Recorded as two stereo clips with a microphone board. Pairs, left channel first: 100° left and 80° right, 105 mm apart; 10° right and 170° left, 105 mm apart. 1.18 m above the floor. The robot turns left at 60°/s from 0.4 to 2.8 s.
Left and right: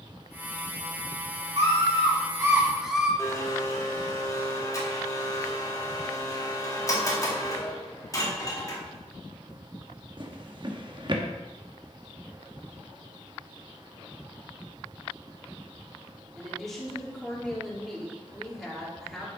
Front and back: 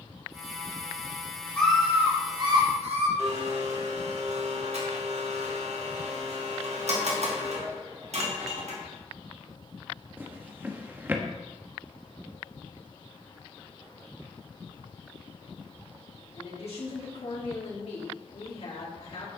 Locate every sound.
1.6 s a scream: 90° right, 2 m; by 3.1 s 165° right, 2 m
3.2 s a blender: 155° left, 1.8 m
10.2 s a drawer: 120° right, 1.0 m
16.3 s a woman speaking: 10° left, 3 m